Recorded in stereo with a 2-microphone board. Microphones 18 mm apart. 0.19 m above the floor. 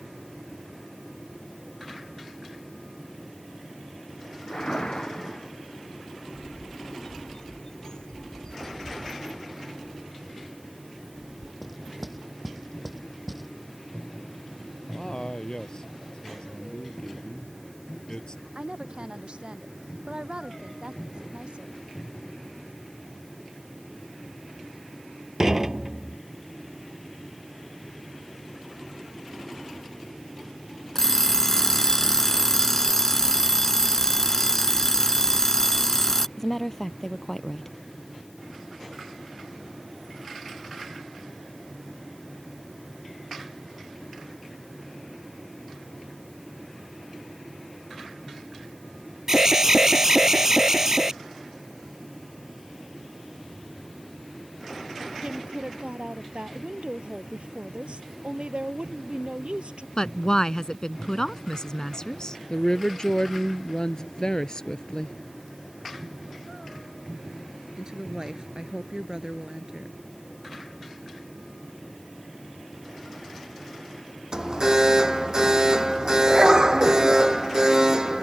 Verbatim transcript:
Ah, yes. It's... I never can understand it, but I rather think that makes it nicer. As a matter of fact, they were quite right. Jim could have got out of that window hole before this, only there wouldn't be no use to... But why has it been put off, Missus Masters? The River Jordan runs very swiftly. Into the wife, I hope your brother will enter.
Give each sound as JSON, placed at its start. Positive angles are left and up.
{"t": 4.5, "sound": "a whoosh", "side_deg": 50}
{"t": 6.3, "sound": "a bird", "side_deg": 40}
{"t": 11.6, "sound": "knocking", "side_deg": -5}
{"t": 14.9, "sound": "a man speaking", "side_deg": 45}
{"t": 18.6, "sound": "a woman speaking", "side_deg": -60}
{"t": 25.4, "sound": "dishes clattering", "side_deg": -30}
{"t": 30.9, "sound": "an alarm clock", "side_deg": 20}
{"t": 36.4, "sound": "a woman speaking", "side_deg": 20}
{"t": 49.3, "sound": "an alarm", "side_deg": -30}
{"t": 55.2, "sound": "a woman speaking", "side_deg": -75}
{"t": 60.0, "sound": "a woman speaking", "side_deg": 40}
{"t": 62.5, "sound": "a woman speaking", "side_deg": 45}
{"t": 67.8, "sound": "a woman speaking", "side_deg": -45}
{"t": 74.3, "sound": "an alarm", "side_deg": -35}